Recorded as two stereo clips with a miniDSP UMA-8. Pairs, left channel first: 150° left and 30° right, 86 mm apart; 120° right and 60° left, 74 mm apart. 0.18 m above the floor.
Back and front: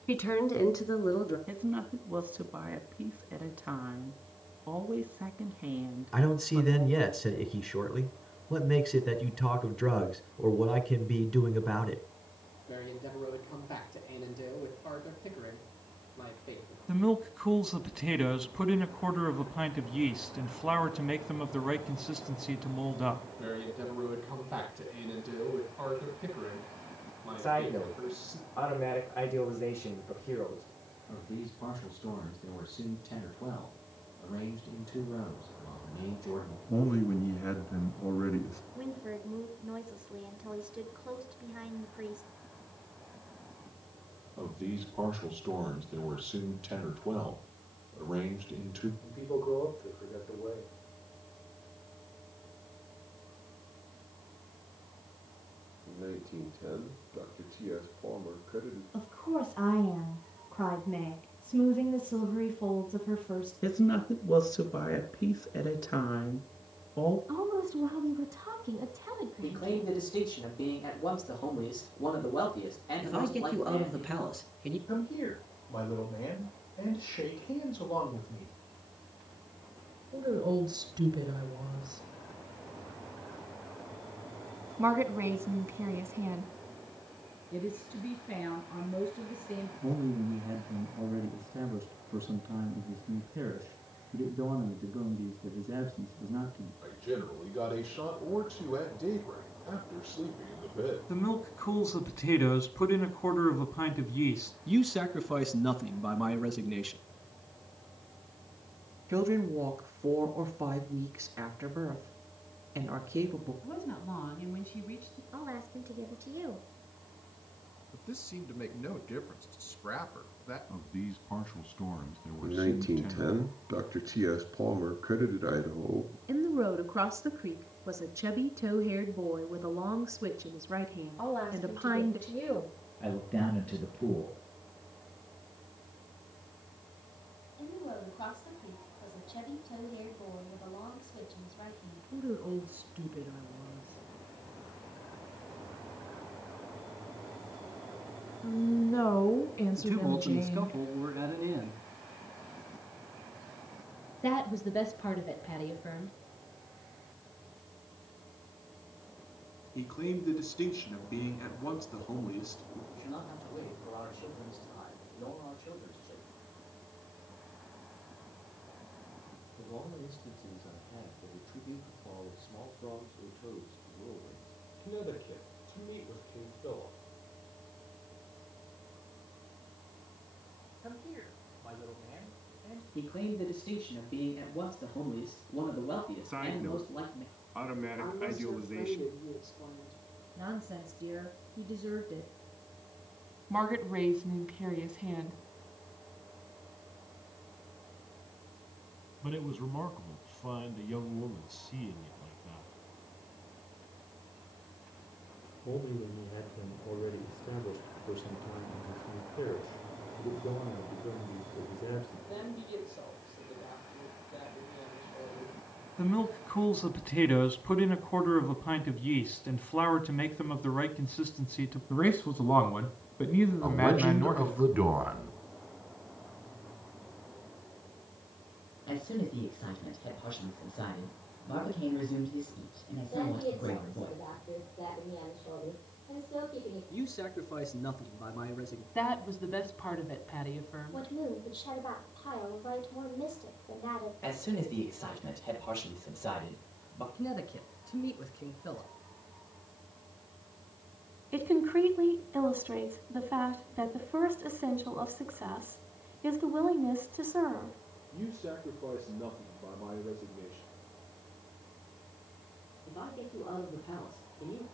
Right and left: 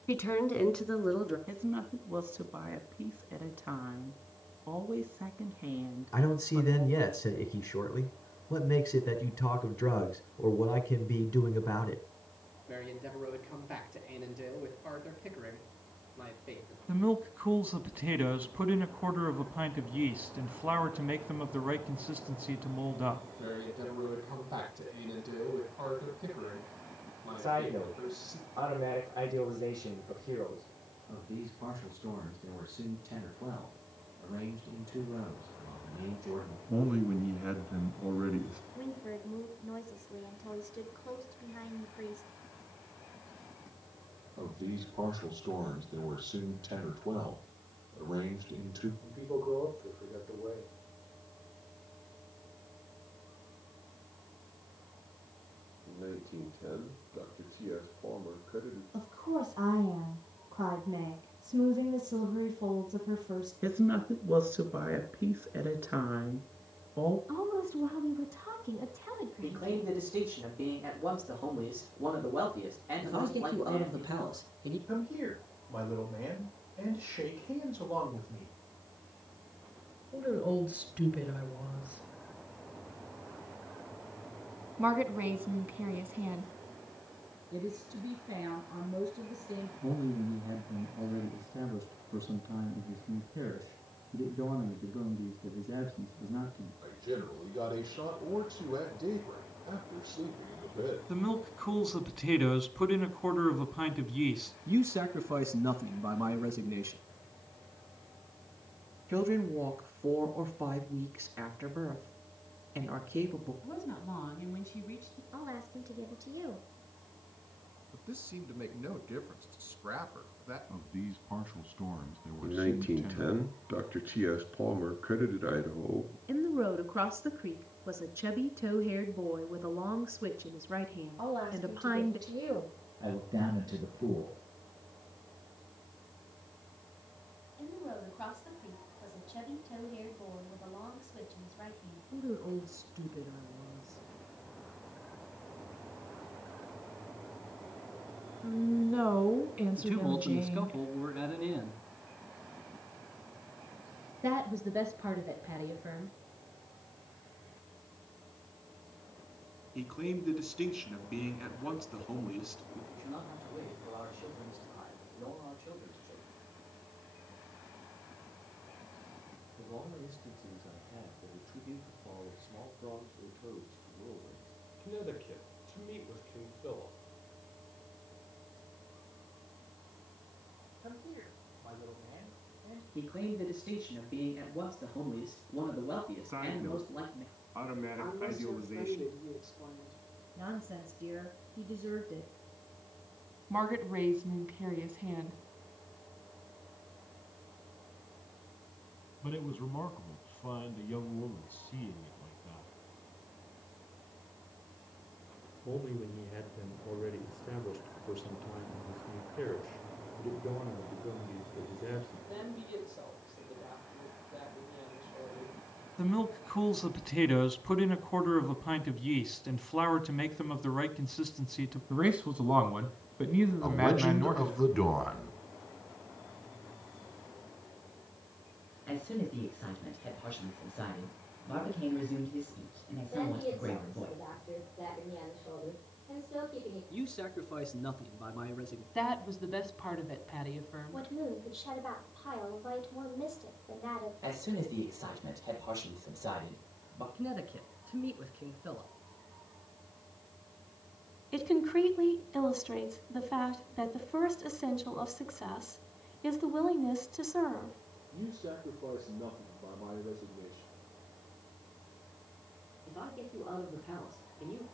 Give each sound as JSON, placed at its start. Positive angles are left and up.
{"t": 0.1, "sound": "a woman speaking", "azimuth_deg": -155, "distance_m": 1.4}
{"t": 1.5, "sound": "a woman speaking", "azimuth_deg": 25, "distance_m": 1.5}
{"t": 6.1, "sound": "a man speaking", "azimuth_deg": -140, "distance_m": 1.1}
{"t": 12.7, "sound": "a man speaking", "azimuth_deg": 135, "distance_m": 4.5}
{"t": 16.9, "sound": "a man speaking", "azimuth_deg": 50, "distance_m": 1.0}
{"t": 23.4, "sound": "a man speaking", "azimuth_deg": 50, "distance_m": 6.5}
{"t": 27.4, "sound": "a man speaking", "azimuth_deg": 90, "distance_m": 7.0}
{"t": 31.1, "sound": "a man speaking", "azimuth_deg": 105, "distance_m": 5.5}
{"t": 36.7, "sound": "a man speaking", "azimuth_deg": 125, "distance_m": 2.0}
{"t": 38.8, "sound": "a woman speaking", "azimuth_deg": -90, "distance_m": 1.2}
{"t": 44.4, "sound": "a man speaking", "azimuth_deg": 55, "distance_m": 5.5}
{"t": 49.0, "sound": "a man speaking", "azimuth_deg": 110, "distance_m": 7.5}
{"t": 55.9, "sound": "a man speaking", "azimuth_deg": 30, "distance_m": 3.5}
{"t": 58.9, "sound": "a woman speaking", "azimuth_deg": 75, "distance_m": 4.0}
{"t": 63.6, "sound": "a woman speaking", "azimuth_deg": 115, "distance_m": 2.5}
{"t": 67.3, "sound": "a woman speaking", "azimuth_deg": 20, "distance_m": 2.5}
{"t": 69.4, "sound": "a man speaking", "azimuth_deg": 125, "distance_m": 6.5}
{"t": 73.0, "sound": "a woman speaking", "azimuth_deg": 60, "distance_m": 3.5}
{"t": 74.9, "sound": "a man speaking", "azimuth_deg": 125, "distance_m": 7.0}
{"t": 80.1, "sound": "a woman speaking", "azimuth_deg": -10, "distance_m": 3.0}
{"t": 84.8, "sound": "a woman speaking", "azimuth_deg": 10, "distance_m": 1.3}
{"t": 87.5, "sound": "a woman speaking", "azimuth_deg": 85, "distance_m": 2.5}
{"t": 89.8, "sound": "a man speaking", "azimuth_deg": 30, "distance_m": 4.0}
{"t": 96.8, "sound": "a man speaking", "azimuth_deg": 70, "distance_m": 6.5}
{"t": 101.1, "sound": "a man speaking", "azimuth_deg": 150, "distance_m": 1.4}
{"t": 104.7, "sound": "a man speaking", "azimuth_deg": 60, "distance_m": 1.2}
{"t": 109.1, "sound": "a woman speaking", "azimuth_deg": 15, "distance_m": 2.5}
{"t": 113.6, "sound": "a woman speaking", "azimuth_deg": -175, "distance_m": 2.0}
{"t": 115.3, "sound": "a woman speaking", "azimuth_deg": 25, "distance_m": 2.5}
{"t": 117.9, "sound": "a man speaking", "azimuth_deg": 105, "distance_m": 1.8}
{"t": 120.7, "sound": "a man speaking", "azimuth_deg": 95, "distance_m": 1.1}
{"t": 122.4, "sound": "a man speaking", "azimuth_deg": 0, "distance_m": 1.9}
{"t": 126.3, "sound": "a woman speaking", "azimuth_deg": 15, "distance_m": 1.8}
{"t": 131.2, "sound": "a woman speaking", "azimuth_deg": 80, "distance_m": 7.5}
{"t": 133.0, "sound": "a man speaking", "azimuth_deg": 80, "distance_m": 3.5}
{"t": 137.6, "sound": "a woman speaking", "azimuth_deg": 160, "distance_m": 7.0}
{"t": 142.1, "sound": "a woman speaking", "azimuth_deg": 35, "distance_m": 2.0}
{"t": 148.4, "sound": "a woman speaking", "azimuth_deg": 120, "distance_m": 1.5}
{"t": 149.8, "sound": "a man speaking", "azimuth_deg": -5, "distance_m": 1.5}
{"t": 154.2, "sound": "a woman speaking", "azimuth_deg": 105, "distance_m": 3.0}
{"t": 159.8, "sound": "a man speaking", "azimuth_deg": 140, "distance_m": 2.0}
{"t": 162.9, "sound": "a man speaking", "azimuth_deg": 120, "distance_m": 8.5}
{"t": 169.6, "sound": "a man speaking", "azimuth_deg": 120, "distance_m": 5.5}
{"t": 174.8, "sound": "a man speaking", "azimuth_deg": 150, "distance_m": 4.0}
{"t": 180.8, "sound": "a man speaking", "azimuth_deg": 70, "distance_m": 7.5}
{"t": 182.9, "sound": "a man speaking", "azimuth_deg": 130, "distance_m": 3.0}
{"t": 186.2, "sound": "a man speaking", "azimuth_deg": 50, "distance_m": 2.0}
{"t": 188.0, "sound": "a woman speaking", "azimuth_deg": 140, "distance_m": 6.0}
{"t": 190.4, "sound": "a woman speaking", "azimuth_deg": 20, "distance_m": 2.0}
{"t": 193.5, "sound": "a woman speaking", "azimuth_deg": 35, "distance_m": 1.6}
{"t": 199.2, "sound": "a man speaking", "azimuth_deg": -125, "distance_m": 1.5}
{"t": 205.6, "sound": "a man speaking", "azimuth_deg": 155, "distance_m": 3.0}
{"t": 212.3, "sound": "a woman speaking", "azimuth_deg": 130, "distance_m": 6.5}
{"t": 216.0, "sound": "a man speaking", "azimuth_deg": 160, "distance_m": 1.0}
{"t": 221.9, "sound": "a man speaking", "azimuth_deg": 115, "distance_m": 1.2}
{"t": 223.6, "sound": "a man speaking", "azimuth_deg": -40, "distance_m": 1.4}
{"t": 228.9, "sound": "a man speaking", "azimuth_deg": 165, "distance_m": 8.5}
{"t": 233.1, "sound": "a woman speaking", "azimuth_deg": 145, "distance_m": 5.5}
{"t": 236.9, "sound": "a man speaking", "azimuth_deg": 165, "distance_m": 1.4}
{"t": 238.9, "sound": "a woman speaking", "azimuth_deg": 165, "distance_m": 1.5}
{"t": 240.9, "sound": "a woman speaking", "azimuth_deg": 145, "distance_m": 6.5}
{"t": 244.2, "sound": "a man speaking", "azimuth_deg": 95, "distance_m": 6.0}
{"t": 247.2, "sound": "a man speaking", "azimuth_deg": 120, "distance_m": 1.9}
{"t": 251.3, "sound": "a woman speaking", "azimuth_deg": -15, "distance_m": 1.6}
{"t": 258.1, "sound": "a man speaking", "azimuth_deg": 45, "distance_m": 4.5}
{"t": 262.9, "sound": "a woman speaking", "azimuth_deg": 145, "distance_m": 4.5}